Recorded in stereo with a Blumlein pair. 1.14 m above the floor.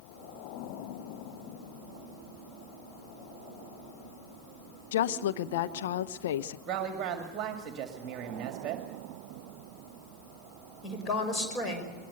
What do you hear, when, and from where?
4.9 s a woman speaking: 55° left, 0.7 m
6.7 s a woman speaking: 30° right, 2 m
10.8 s a woman speaking: 25° left, 5.5 m